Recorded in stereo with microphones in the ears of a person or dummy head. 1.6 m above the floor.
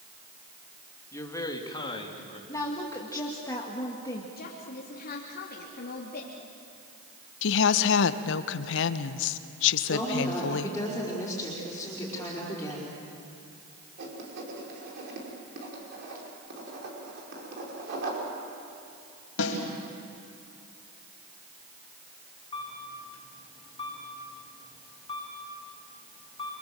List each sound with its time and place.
1.1 s a man speaking: 15° left (ahead or behind), 2 m; by 2.4 s 35° left (ahead or behind), 3 m
2.5 s a woman speaking: 20° left (ahead or behind), 1.8 m
4.4 s a woman speaking: 55° left (ahead or behind), 3.5 m
7.4 s a woman speaking: 65° left (ahead or behind), 1.1 m
9.9 s a woman speaking: 10° left (ahead or behind), 4.5 m
14.0 s writing: 60° right (ahead or behind), 5 m
19.4 s a snare drum: 75° left (ahead or behind), 4 m
22.5 s a camera shutter: 35° left (ahead or behind), 5 m